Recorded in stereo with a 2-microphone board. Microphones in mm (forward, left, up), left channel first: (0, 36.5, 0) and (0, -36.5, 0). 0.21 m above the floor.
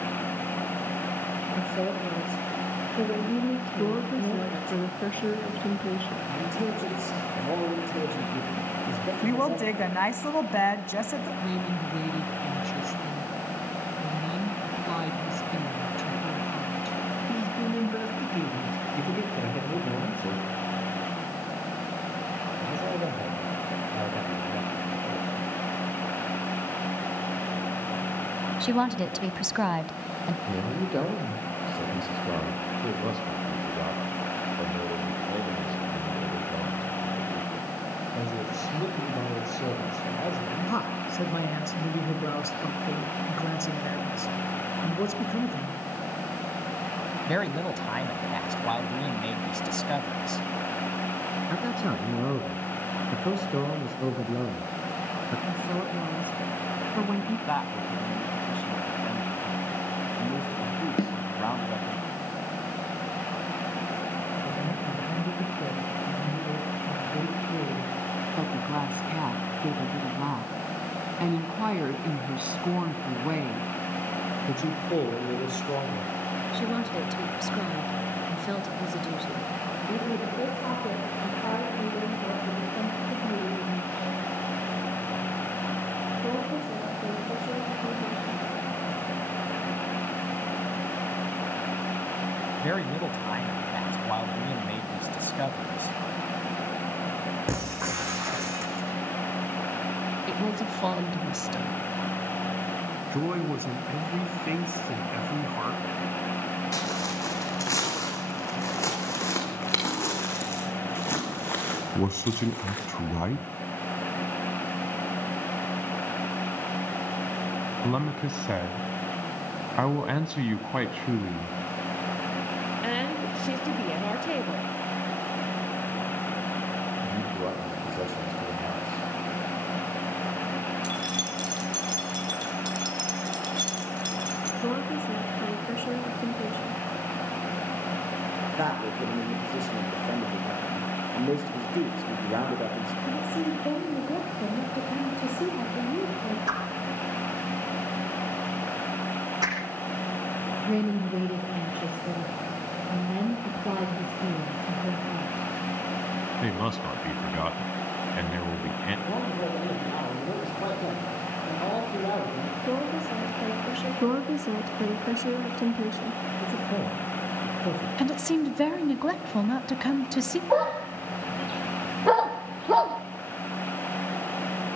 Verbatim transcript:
And so it was. For when evening came, Lord was no light, the refresher of temptation. Intelligence and all intelligent people is better. We will dig a nice little bed just at the. Raymond waited anxiously. And then applied his finger to her heart. He's been investigated. You forget that I can move on, so. As I went home, I got the She wanted it to be prescribed. And where are you going? Said Missus Garland. It was confused about her. And there was the evidence of many other gods and people. As if smitten by its servants for Aslan. Ah, said my aunt, knitting her brows thoughtfully and glancing at Agnes. And what's become of him? Very little time had passed while Green made these discoveries. At that time, moreover, the first storm was overblown. But and so it was. For when he that was when the imposition of the Friendly Company and most of the dukes were rounded up in. At night we hammered the clay and heated it in a great cave. But the glass cat gave a little laugh and inquired in her scornful way, could you pull a little stronger? She wanted it to be prescribed and felt it as a duty. These were the first objects inquired into by the defenses of beauty in nature. Gold was that for the pressure of temptation. Very little time had passed while Brian made these discoveries. It was a fond mistake. Joy was in every face and every heart. Was such an act right? Telemachus said, I will answer you quite truly. And she's to be at our table. You brought my possessions to the house. Lord was that for refresher of temptation. That will put him in the position of the friend of the company, and most of his dukes will be rounded up in. And it seems very regretful not to come to see after you played. Raymond waited anxiously, and then applied his ear to her heart. They must not be forgotten, and there will be end. Long before the end of the hour, the work is quite done, and all throughout it. Door beset by the pressure. Door beset by the pressure of temptation. It's a poem. It's perfect. And it seemed very neglectful not to come to see.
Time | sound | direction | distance
1.6 | a woman speaking | 15° left (ahead or behind) | 4.5 m
3.8 | a woman speaking | 25° left (ahead or behind) | 2 m
6.3 | a man speaking | 35° right (ahead or behind) | 8.5 m
9.2 | a woman speaking | 30° left (ahead or behind) | 1.3 m
11.4 | a woman speaking | 5° right (ahead or behind) | 2 m
17.3 | a man speaking | 15° left (ahead or behind) | 3 m
18.9 | a man speaking | 25° left (ahead or behind) | 5.5 m
22.6 | a man speaking | 70° right (ahead or behind) | 5.5 m
28.6 | a woman speaking | 10° right (ahead or behind) | 1.0 m
30.5 | a man speaking | 10° right (ahead or behind) | 5.5 m
32.8 | a man speaking | 65° right (ahead or behind) | 6.5 m
38.1 | a man speaking | 50° left (ahead or behind) | 6.5 m
40.7 | a man speaking | 40° left (ahead or behind) | 2.5 m
47.3 | a man speaking | 10° left (ahead or behind) | 1.0 m
51.5 | a man speaking | 10° right (ahead or behind) | 1.8 m
55.5 | a woman speaking | 20° right (ahead or behind) | 1.3 m
57.5 | a man speaking | 20° left (ahead or behind) | 1.4 m
61.0 | a snare drum | 75° left (ahead or behind) | 1.1 m
64.4 | a man speaking | 45° left (ahead or behind) | 5.5 m
68.4 | a woman speaking | 20° right (ahead or behind) | 1.6 m
74.5 | a man speaking | 75° left (ahead or behind) | 4.5 m
76.5 | a woman speaking | 5° left (ahead or behind) | 2.5 m
79.9 | a woman speaking | 55° left (ahead or behind) | 8 m
86.2 | a woman speaking | 10° right (ahead or behind) | 8 m
92.6 | a man speaking | 25° left (ahead or behind) | 1.1 m
97.5 | breaking glass | 35° right (ahead or behind) | 7 m
100.3 | a woman speaking | 10° right (ahead or behind) | 1.2 m
103.1 | a man speaking | 30° right (ahead or behind) | 1.7 m
106.7 | footsteps | 50° left (ahead or behind) | 8.5 m
112.0 | a man speaking | 35° left (ahead or behind) | 1.2 m
117.8 | a man speaking | 15° right (ahead or behind) | 1.1 m
122.8 | a woman speaking | 10° left (ahead or behind) | 3.5 m
127.0 | a man speaking | 50° right (ahead or behind) | 7 m
130.8 | keys jangling | 75° right (ahead or behind) | 3.5 m
134.6 | a woman speaking | 30° left (ahead or behind) | 2.5 m
138.6 | a man speaking | 55° right (ahead or behind) | 4.5 m
143.0 | a woman speaking | 25° left (ahead or behind) | 7.5 m
146.5 | a whoosh | 60° right (ahead or behind) | 7 m
150.7 | a woman speaking | 20° right (ahead or behind) | 4 m
156.4 | a man speaking | 5° right (ahead or behind) | 1.7 m
159.1 | a man speaking | 70° left (ahead or behind) | 7.5 m
162.7 | a woman speaking | 5° right (ahead or behind) | 5.5 m
164.0 | a woman speaking | 50° right (ahead or behind) | 2.0 m
166.4 | a man speaking | 30° left (ahead or behind) | 5 m
168.0 | a woman speaking | 5° left (ahead or behind) | 1.3 m
170.5 | a dog barking | 15° right (ahead or behind) | 3.5 m